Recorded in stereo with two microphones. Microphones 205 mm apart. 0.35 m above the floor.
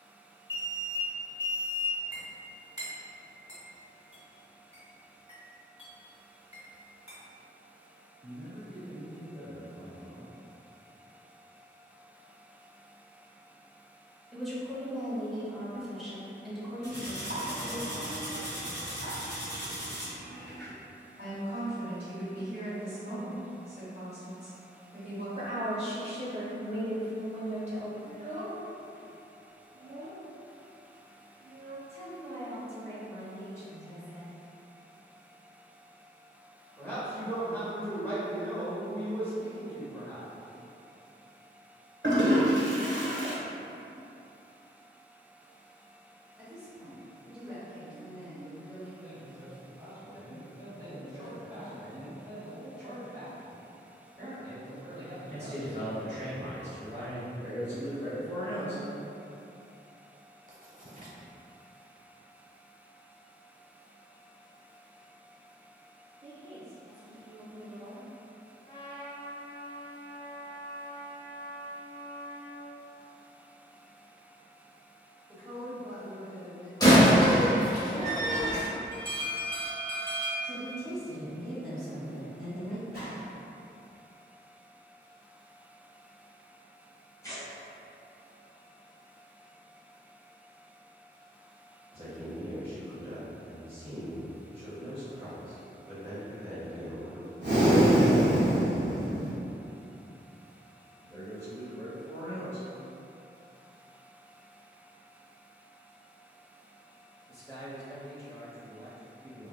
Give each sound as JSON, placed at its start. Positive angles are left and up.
{"t": 0.5, "sound": "an alarm", "side_deg": -25, "distance_m": 0.9}
{"t": 2.1, "sound": "a clink", "side_deg": -20, "distance_m": 1.8}
{"t": 8.2, "sound": "a man speaking", "side_deg": -20, "distance_m": 1.9}
{"t": 14.3, "sound": "a woman speaking", "side_deg": 0, "distance_m": 0.9}
{"t": 16.8, "sound": "cutlery clinking", "side_deg": -60, "distance_m": 1.4}
{"t": 21.2, "sound": "a woman speaking", "side_deg": -35, "distance_m": 1.7}
{"t": 25.4, "sound": "a woman speaking", "side_deg": -30, "distance_m": 0.9}
{"t": 28.1, "sound": "a child speaking", "side_deg": -40, "distance_m": 0.7}
{"t": 31.9, "sound": "a woman speaking", "side_deg": 15, "distance_m": 1.0}
{"t": 36.8, "sound": "a man speaking", "side_deg": 10, "distance_m": 0.8}
{"t": 42.0, "sound": "a toilet flushing", "side_deg": -65, "distance_m": 0.8}
{"t": 46.4, "sound": "a woman speaking", "side_deg": -5, "distance_m": 1.2}
{"t": 49.0, "sound": "a man speaking", "side_deg": -25, "distance_m": 1.3}
{"t": 50.8, "sound": "a man speaking", "side_deg": -40, "distance_m": 1.9}
{"t": 55.3, "sound": "a man speaking", "side_deg": -35, "distance_m": 1.7}
{"t": 57.3, "sound": "a man speaking", "side_deg": 10, "distance_m": 0.8}
{"t": 60.5, "sound": "writing", "side_deg": -45, "distance_m": 0.7}
{"t": 66.2, "sound": "a woman speaking", "side_deg": -30, "distance_m": 0.9}
{"t": 68.7, "sound": "a trumpet", "side_deg": 25, "distance_m": 0.9}
{"t": 75.3, "sound": "a woman speaking", "side_deg": -20, "distance_m": 1.6}
{"t": 76.8, "sound": "a door slam", "side_deg": 20, "distance_m": 0.8}
{"t": 78.9, "sound": "an alarm", "side_deg": -45, "distance_m": 0.7}
{"t": 80.4, "sound": "a woman speaking", "side_deg": 0, "distance_m": 1.6}
{"t": 82.9, "sound": "a gunshot", "side_deg": -25, "distance_m": 1.8}
{"t": 87.2, "sound": "tearing paper", "side_deg": 15, "distance_m": 0.9}
{"t": 91.9, "sound": "a man speaking", "side_deg": -30, "distance_m": 1.4}
{"t": 97.4, "sound": "breathing", "side_deg": -60, "distance_m": 1.3}
{"t": 101.0, "sound": "a man speaking", "side_deg": 10, "distance_m": 0.8}
{"t": 107.3, "sound": "a man speaking", "side_deg": 15, "distance_m": 1.0}